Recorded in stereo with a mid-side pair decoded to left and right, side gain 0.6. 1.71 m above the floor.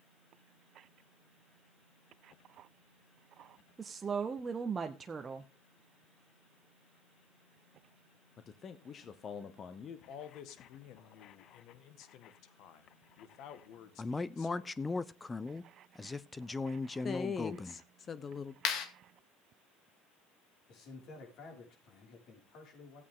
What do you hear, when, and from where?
3.8 s a woman speaking: 25° right, 0.8 m
8.4 s a man speaking: 40° left, 1.1 m
10.1 s a man speaking: 65° left, 1.7 m
14.0 s a man speaking: 15° left, 0.6 m
17.0 s a woman speaking: 30° left, 0.9 m
18.6 s a clap: 70° left, 2 m
20.7 s a man speaking: 60° left, 5.5 m